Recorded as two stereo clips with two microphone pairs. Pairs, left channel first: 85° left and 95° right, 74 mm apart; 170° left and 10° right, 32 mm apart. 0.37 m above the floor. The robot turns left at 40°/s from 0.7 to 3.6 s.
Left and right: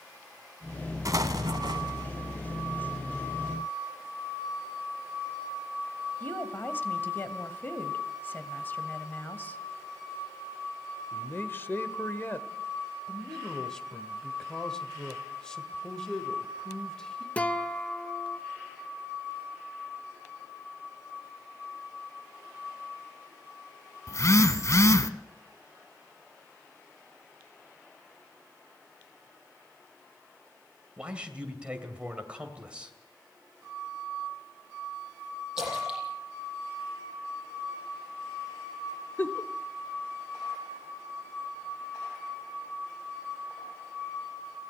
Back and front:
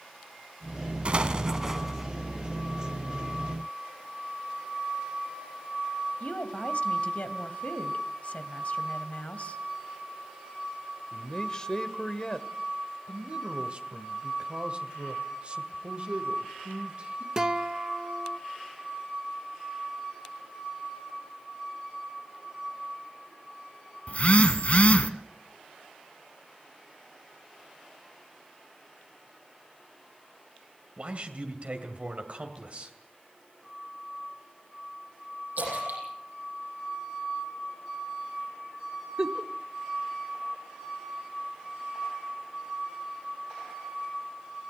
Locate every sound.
1.1 s an explosion: 60° right, 1.2 m; by 2.1 s 100° right, 1.2 m
6.2 s a woman speaking: 145° left, 1.9 m
11.1 s a man speaking: 120° left, 1.4 m
13.1 s a man speaking: 10° left, 1.5 m
17.4 s a guitar: 30° left, 0.8 m
24.1 s a phone buzzing: 130° left, 1.1 m
31.0 s a man speaking: 25° right, 2.5 m
35.6 s a splash: 15° right, 7.5 m
39.2 s a giggle: 40° left, 1.0 m